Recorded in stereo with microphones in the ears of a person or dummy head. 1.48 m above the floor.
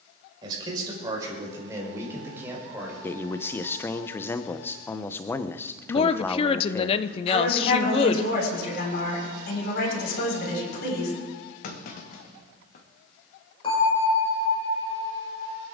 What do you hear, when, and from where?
0.4 s a man speaking: 25° right (ahead or behind), 5.5 m; by 2.9 s 10° right (ahead or behind), 4.5 m
3.0 s a man speaking: 10° left (ahead or behind), 0.8 m
5.9 s a woman speaking: 35° left (ahead or behind), 0.7 m
7.3 s a woman speaking: 60° left (ahead or behind), 6.5 m
11.6 s a clunk: 45° left (ahead or behind), 1.9 m
13.6 s a bell: 35° left (ahead or behind), 7.5 m